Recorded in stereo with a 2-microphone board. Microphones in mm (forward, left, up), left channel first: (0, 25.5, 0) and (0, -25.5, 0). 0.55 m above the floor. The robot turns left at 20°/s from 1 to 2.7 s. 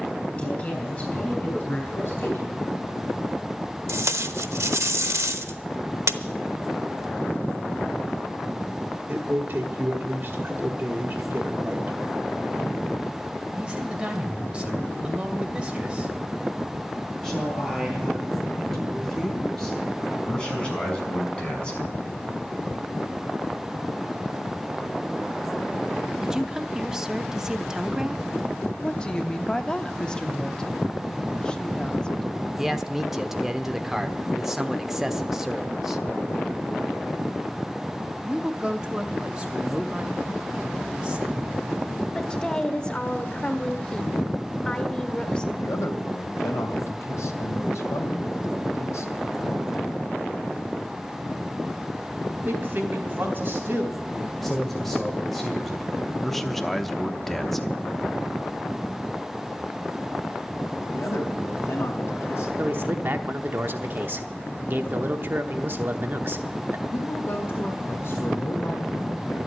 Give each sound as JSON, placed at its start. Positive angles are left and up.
{"t": 0.3, "sound": "a woman speaking", "azimuth_deg": 155, "distance_m": 6.5}
{"t": 3.9, "sound": "tape being pulled", "side_deg": -75, "distance_m": 0.9}
{"t": 9.1, "sound": "a man speaking", "side_deg": -40, "distance_m": 1.6}
{"t": 13.6, "sound": "a man speaking", "side_deg": -20, "distance_m": 2.5}
{"t": 17.2, "sound": "a woman speaking", "side_deg": 10, "distance_m": 9.5}
{"t": 20.3, "sound": "a man speaking", "side_deg": 20, "distance_m": 5.5}
{"t": 26.2, "sound": "a woman speaking", "side_deg": -10, "distance_m": 0.8}
{"t": 28.8, "sound": "a woman speaking", "side_deg": 20, "distance_m": 0.7}
{"t": 32.6, "sound": "a man speaking", "side_deg": -5, "distance_m": 1.1}
{"t": 38.2, "sound": "a woman speaking", "side_deg": -15, "distance_m": 0.9}
{"t": 42.1, "sound": "a woman speaking", "side_deg": 20, "distance_m": 1.4}
{"t": 45.5, "sound": "a man speaking", "side_deg": 75, "distance_m": 2.5}
{"t": 52.4, "sound": "a man speaking", "side_deg": -40, "distance_m": 4.0}
{"t": 54.4, "sound": "a man speaking", "side_deg": 5, "distance_m": 2.0}
{"t": 56.2, "sound": "a man speaking", "side_deg": 5, "distance_m": 0.9}
{"t": 60.9, "sound": "a man speaking", "side_deg": 60, "distance_m": 3.5}
{"t": 62.6, "sound": "a man speaking", "side_deg": -40, "distance_m": 1.0}
{"t": 66.9, "sound": "a woman speaking", "side_deg": 55, "distance_m": 2.0}